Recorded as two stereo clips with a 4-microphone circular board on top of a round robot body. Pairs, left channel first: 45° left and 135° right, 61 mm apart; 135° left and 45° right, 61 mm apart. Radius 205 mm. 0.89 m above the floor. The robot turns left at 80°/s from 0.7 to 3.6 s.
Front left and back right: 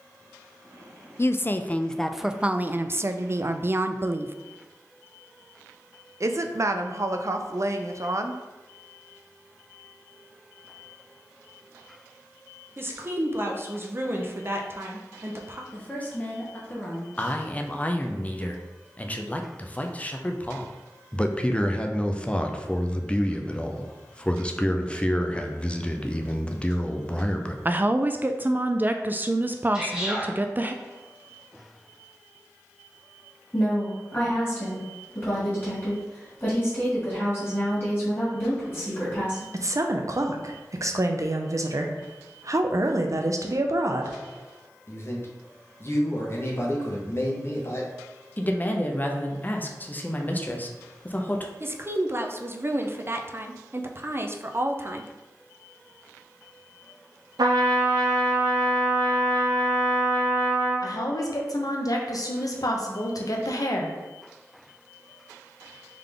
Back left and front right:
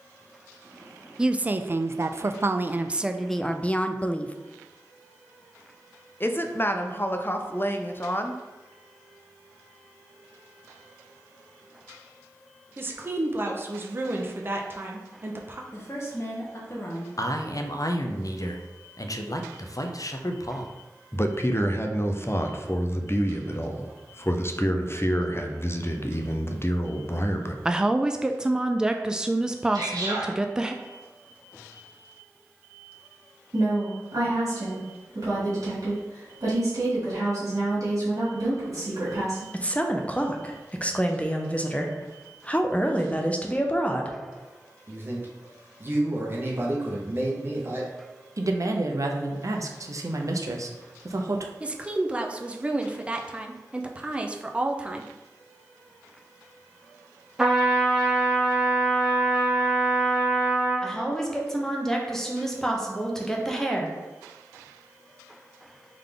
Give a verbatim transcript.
You say things that for folly and absurdity are beyond belief. Isn't Madame Holocaust laying it on? His clean blouse was ruined for that time, and the po- The first men up the Rhine. I am Iron Leader, and should like to fight Shepherd Paul. But Peter had no thought for the beauty of it all, for the spirit of fear had visited even the dear old Briarbush. I always get them on deck as soon as possible to get the... No, I asked him, replied the detective, but he stated that houses nowadays were not built with secret passages. It's seven o'clock, exclaimed the young visitor. How early that is to be abroad. You think you or anybody could have made me I... He demanded rather than asked to see my mistress, with a hot... His clean blouse was ruined for that time, and the pies for all time. I always get them on deck as soon as possible to get the hair.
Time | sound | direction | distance
1.2 | a woman speaking | 30° left | 0.5 m
6.2 | a woman speaking | 170° right | 0.5 m
12.8 | a woman speaking | 90° right | 1.0 m
15.7 | a woman speaking | 105° left | 1.2 m
17.2 | a man speaking | 110° left | 0.6 m
21.1 | a man speaking | 110° left | 0.7 m
27.6 | a woman speaking | 115° right | 0.5 m
29.7 | a man speaking | 60° right | 1.6 m
33.5 | a woman speaking | 15° right | 1.9 m
39.5 | a woman speaking | 160° right | 0.7 m
44.9 | a man speaking | 5° left | 1.4 m
48.4 | a woman speaking | 15° right | 0.8 m
51.6 | a woman speaking | 110° right | 0.7 m
57.4 | a trumpet | 125° right | 0.6 m
60.8 | a woman speaking | 50° left | 1.0 m